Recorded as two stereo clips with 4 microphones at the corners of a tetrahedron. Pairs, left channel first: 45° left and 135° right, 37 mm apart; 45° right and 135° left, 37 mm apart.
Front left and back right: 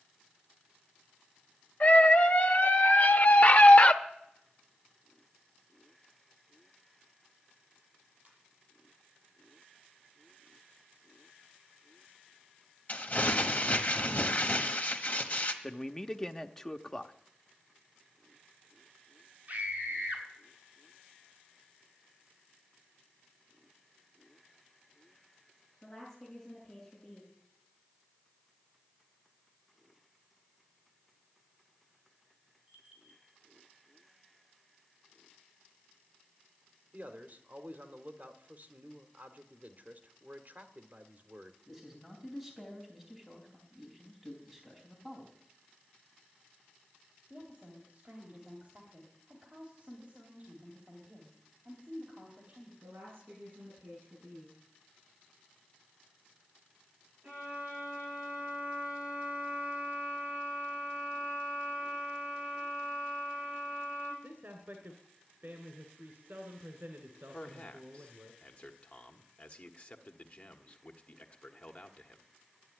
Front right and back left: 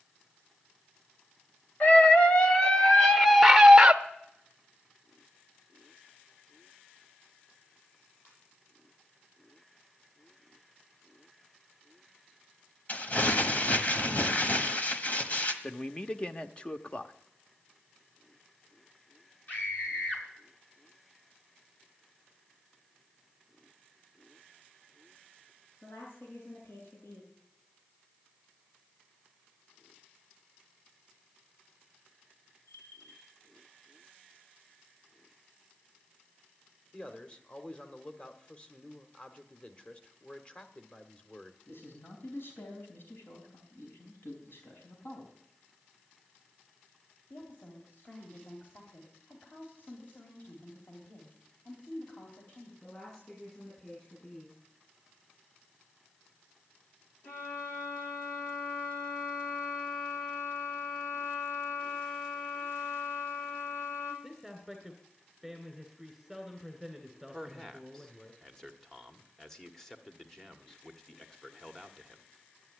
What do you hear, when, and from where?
1.8 s a scream: 5° left, 1.8 m; by 4.0 s 75° left, 1.0 m
8.2 s a ringtone: 80° right, 9.5 m
12.9 s crumpling: straight ahead, 1.4 m
15.6 s a man speaking: 15° right, 0.8 m
19.5 s a scream: 85° right, 5.5 m
25.8 s a woman speaking: 30° right, 6 m
32.7 s a bell: 80° right, 4 m
36.9 s a man speaking: 100° right, 1.5 m
41.7 s a man speaking: 45° right, 4 m
47.3 s a woman speaking: 80° right, 3 m
52.8 s a woman speaking: 110° right, 8 m
57.2 s a violin: 75° right, 7.5 m
64.2 s a man speaking: 130° right, 2 m
67.3 s a man speaking: 25° left, 1.6 m